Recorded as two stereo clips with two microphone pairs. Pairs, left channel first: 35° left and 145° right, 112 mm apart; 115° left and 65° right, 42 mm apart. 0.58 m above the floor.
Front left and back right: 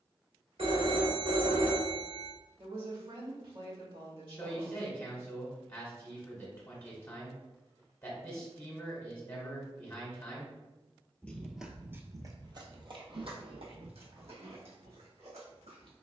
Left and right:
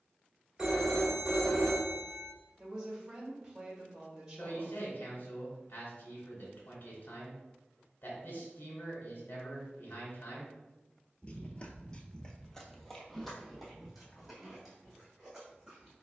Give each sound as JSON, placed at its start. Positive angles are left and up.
{"t": 0.6, "sound": "a phone ringing", "azimuth_deg": -145, "distance_m": 1.6}
{"t": 2.6, "sound": "a woman speaking", "azimuth_deg": -135, "distance_m": 1.8}
{"t": 4.4, "sound": "a man speaking", "azimuth_deg": 105, "distance_m": 1.3}
{"t": 11.2, "sound": "running footsteps", "azimuth_deg": 100, "distance_m": 0.6}